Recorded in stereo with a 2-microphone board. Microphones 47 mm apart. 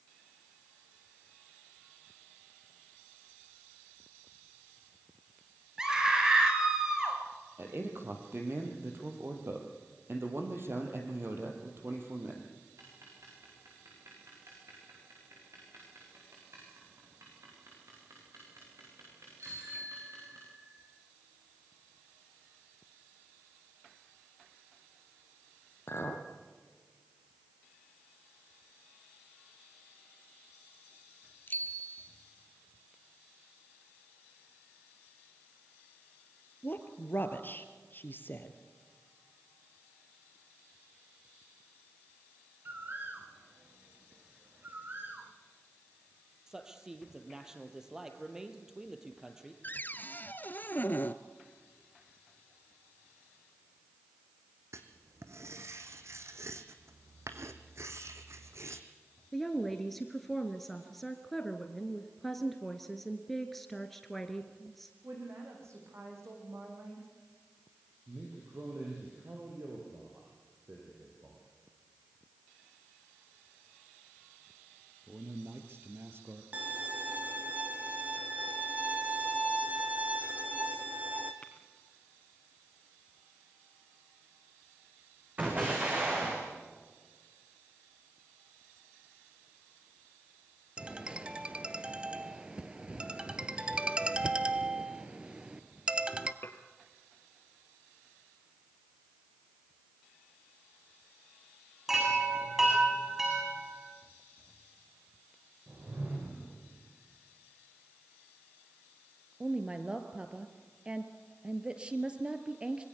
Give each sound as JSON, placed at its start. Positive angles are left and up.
{"t": 5.8, "sound": "a scream", "side_deg": -15, "distance_m": 1.8}
{"t": 7.6, "sound": "a man speaking", "side_deg": -55, "distance_m": 3.5}
{"t": 12.8, "sound": "ticking", "side_deg": -75, "distance_m": 10.0}
{"t": 19.4, "sound": "a bicycle bell", "side_deg": -70, "distance_m": 10.0}
{"t": 25.9, "sound": "a clink", "side_deg": 55, "distance_m": 2.5}
{"t": 31.5, "sound": "a bicycle bell", "side_deg": 45, "distance_m": 2.0}
{"t": 36.6, "sound": "a woman speaking", "side_deg": 45, "distance_m": 1.9}
{"t": 42.6, "sound": "a bird", "side_deg": -40, "distance_m": 3.0}
{"t": 46.5, "sound": "a man speaking", "side_deg": -15, "distance_m": 2.5}
{"t": 49.6, "sound": "a cupboard door", "side_deg": 40, "distance_m": 0.7}
{"t": 54.7, "sound": "writing", "side_deg": -75, "distance_m": 1.6}
{"t": 59.3, "sound": "a woman speaking", "side_deg": 5, "distance_m": 1.4}
{"t": 65.0, "sound": "a woman speaking", "side_deg": -75, "distance_m": 7.0}
{"t": 68.1, "sound": "a man speaking", "side_deg": -60, "distance_m": 4.5}
{"t": 75.1, "sound": "a man speaking", "side_deg": -55, "distance_m": 2.0}
{"t": 76.5, "sound": "a violin", "side_deg": -30, "distance_m": 1.6}
{"t": 81.4, "sound": "tapping", "side_deg": 25, "distance_m": 3.0}
{"t": 85.4, "sound": "an explosion", "side_deg": -35, "distance_m": 5.0}
{"t": 90.8, "sound": "a ringtone", "side_deg": -20, "distance_m": 0.8}
{"t": 96.4, "sound": "dishes clattering", "side_deg": 50, "distance_m": 1.5}
{"t": 101.9, "sound": "a chime", "side_deg": -10, "distance_m": 7.0}
{"t": 105.7, "sound": "a whoosh", "side_deg": -55, "distance_m": 6.0}
{"t": 109.4, "sound": "a woman speaking", "side_deg": -25, "distance_m": 1.8}